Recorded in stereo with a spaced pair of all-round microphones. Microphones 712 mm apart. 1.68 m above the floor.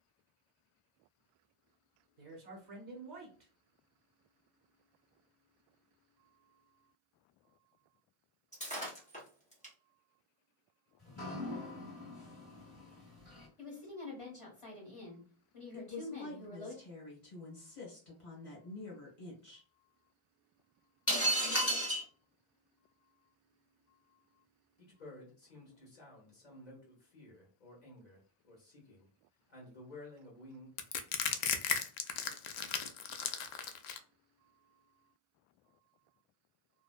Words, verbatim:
There's our friend in white. He was sitting on a bench outside an inn when he heard two men who were loaded. It was like Miss Terry to insist upon that nearer inch. Each bird seemed to sound some note of fear, or anger, or seeking, and the whirling of wings.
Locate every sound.
2.2 s a man speaking: 70° right (ahead or behind), 0.9 m
8.5 s breaking glass: 10° left (ahead or behind), 1.0 m
11.0 s dripping: 25° left (ahead or behind), 1.8 m
13.6 s a woman speaking: 45° left (ahead or behind), 1.5 m
15.7 s a woman speaking: 90° left, 1.6 m
21.1 s breaking glass: 25° left (ahead or behind), 1.0 m
24.8 s a man speaking: 80° left, 1.2 m
30.8 s crushing: 75° left (ahead or behind), 0.5 m